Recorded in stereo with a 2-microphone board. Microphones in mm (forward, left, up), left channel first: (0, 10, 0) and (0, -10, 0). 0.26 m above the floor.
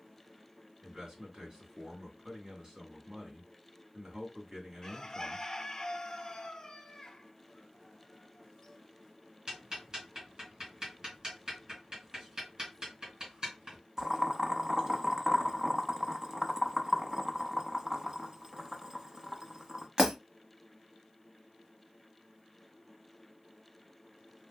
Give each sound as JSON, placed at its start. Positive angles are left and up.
{"t": 0.8, "sound": "a man speaking", "side_deg": -40, "distance_m": 2.0}
{"t": 4.8, "sound": "a bird", "side_deg": 30, "distance_m": 0.6}
{"t": 9.5, "sound": "ticking", "side_deg": -35, "distance_m": 3.0}
{"t": 14.0, "sound": "boiling", "side_deg": -30, "distance_m": 0.6}
{"t": 20.0, "sound": "breaking glass", "side_deg": -45, "distance_m": 1.2}